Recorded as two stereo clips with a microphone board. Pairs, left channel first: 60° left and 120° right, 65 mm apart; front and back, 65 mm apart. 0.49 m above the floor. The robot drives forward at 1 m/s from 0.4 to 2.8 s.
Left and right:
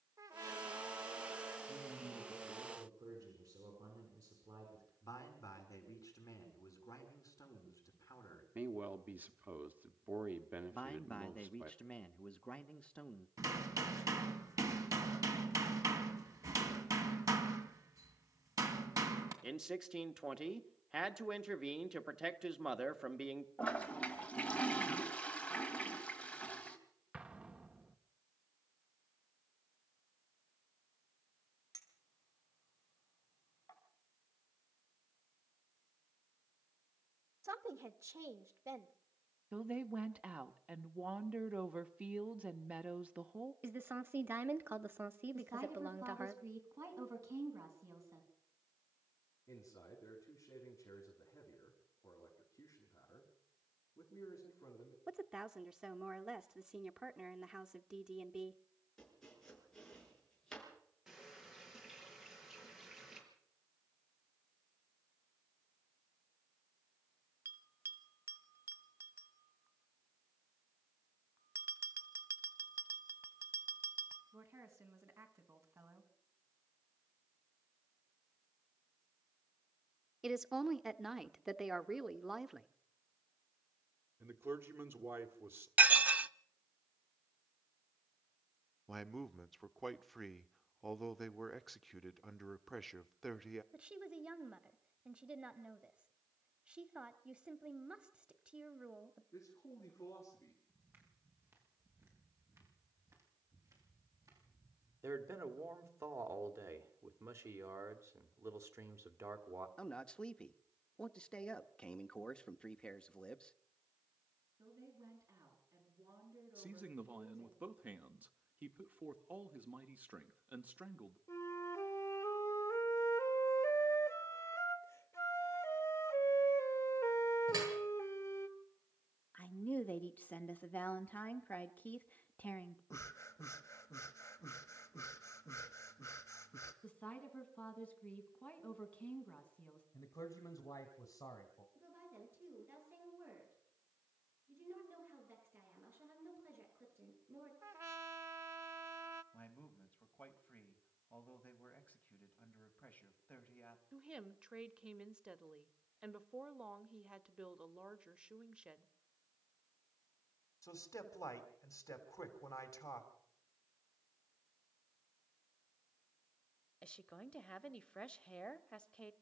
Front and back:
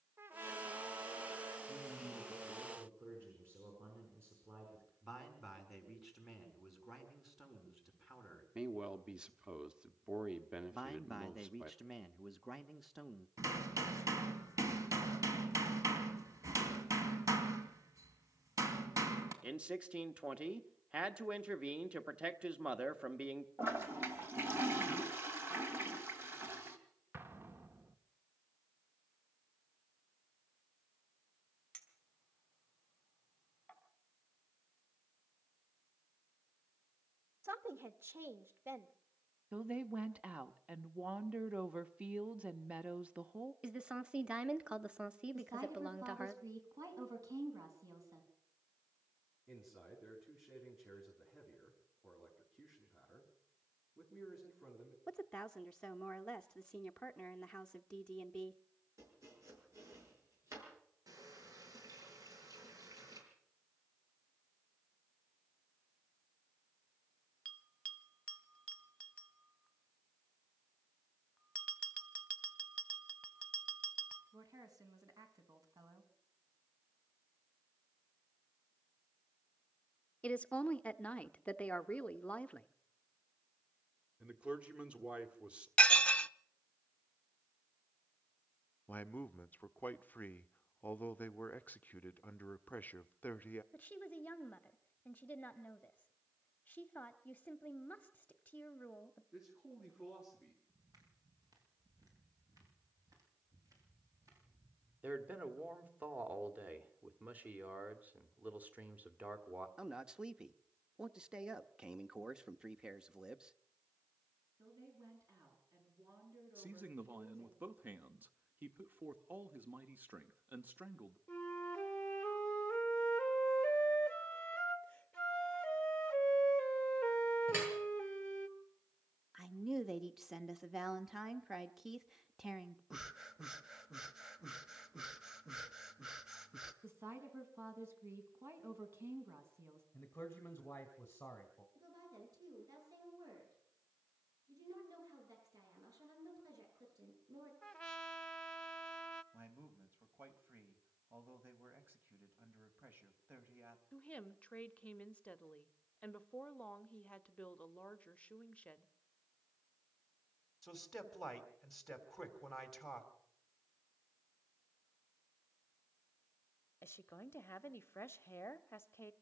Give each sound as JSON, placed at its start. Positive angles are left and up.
{"t": 0.2, "sound": "a trumpet", "azimuth_deg": -135, "distance_m": 1.4}
{"t": 1.7, "sound": "a man speaking", "azimuth_deg": -120, "distance_m": 5.0}
{"t": 5.0, "sound": "a man speaking", "azimuth_deg": 90, "distance_m": 6.5}
{"t": 8.6, "sound": "a man speaking", "azimuth_deg": -125, "distance_m": 1.0}
{"t": 10.7, "sound": "a man speaking", "azimuth_deg": 95, "distance_m": 0.7}
{"t": 13.4, "sound": "hammering", "azimuth_deg": -150, "distance_m": 2.5}
{"t": 19.4, "sound": "a man speaking", "azimuth_deg": 180, "distance_m": 1.0}
{"t": 23.6, "sound": "a toilet flushing", "azimuth_deg": 130, "distance_m": 2.5}
{"t": 27.1, "sound": "an explosion", "azimuth_deg": 180, "distance_m": 1.2}
{"t": 31.7, "sound": "a clink", "azimuth_deg": 75, "distance_m": 3.5}
{"t": 37.4, "sound": "a woman speaking", "azimuth_deg": -145, "distance_m": 1.2}
{"t": 39.5, "sound": "a woman speaking", "azimuth_deg": -150, "distance_m": 0.8}
{"t": 43.6, "sound": "a woman speaking", "azimuth_deg": -125, "distance_m": 1.0}
{"t": 45.3, "sound": "a woman speaking", "azimuth_deg": -155, "distance_m": 5.0}
{"t": 49.5, "sound": "a man speaking", "azimuth_deg": 100, "distance_m": 5.5}
{"t": 55.1, "sound": "a woman speaking", "azimuth_deg": -60, "distance_m": 0.8}
{"t": 59.0, "sound": "chopping", "azimuth_deg": 140, "distance_m": 8.0}
{"t": 61.1, "sound": "a running tap", "azimuth_deg": 160, "distance_m": 6.5}
{"t": 67.5, "sound": "a bell", "azimuth_deg": -75, "distance_m": 1.1}
{"t": 74.3, "sound": "a woman speaking", "azimuth_deg": -165, "distance_m": 3.5}
{"t": 80.2, "sound": "a woman speaking", "azimuth_deg": -40, "distance_m": 0.8}
{"t": 84.2, "sound": "a man speaking", "azimuth_deg": -120, "distance_m": 1.6}
{"t": 85.8, "sound": "dishes clattering", "azimuth_deg": -70, "distance_m": 0.5}
{"t": 88.9, "sound": "a man speaking", "azimuth_deg": -25, "distance_m": 0.7}
{"t": 93.7, "sound": "a woman speaking", "azimuth_deg": -55, "distance_m": 1.0}
{"t": 99.3, "sound": "a man speaking", "azimuth_deg": 100, "distance_m": 5.0}
{"t": 100.7, "sound": "footsteps", "azimuth_deg": 180, "distance_m": 8.0}
{"t": 105.0, "sound": "a man speaking", "azimuth_deg": -125, "distance_m": 1.9}
{"t": 109.8, "sound": "a man speaking", "azimuth_deg": 120, "distance_m": 0.9}
{"t": 114.6, "sound": "a woman speaking", "azimuth_deg": -145, "distance_m": 8.0}
{"t": 116.5, "sound": "a man speaking", "azimuth_deg": -160, "distance_m": 1.0}
{"t": 121.3, "sound": "a flute", "azimuth_deg": 65, "distance_m": 1.5}
{"t": 127.5, "sound": "dripping", "azimuth_deg": -125, "distance_m": 9.0}
{"t": 129.3, "sound": "a woman speaking", "azimuth_deg": 100, "distance_m": 0.8}
{"t": 132.9, "sound": "breathing", "azimuth_deg": 100, "distance_m": 1.4}
{"t": 136.8, "sound": "a woman speaking", "azimuth_deg": 130, "distance_m": 4.0}
{"t": 139.9, "sound": "a man speaking", "azimuth_deg": 55, "distance_m": 2.0}
{"t": 141.8, "sound": "a woman speaking", "azimuth_deg": -170, "distance_m": 10.0}
{"t": 147.6, "sound": "a trumpet", "azimuth_deg": -80, "distance_m": 0.7}
{"t": 149.3, "sound": "a man speaking", "azimuth_deg": 125, "distance_m": 3.0}
{"t": 153.9, "sound": "a woman speaking", "azimuth_deg": -55, "distance_m": 0.9}
{"t": 160.6, "sound": "a man speaking", "azimuth_deg": 85, "distance_m": 3.0}
{"t": 166.8, "sound": "a woman speaking", "azimuth_deg": -5, "distance_m": 0.9}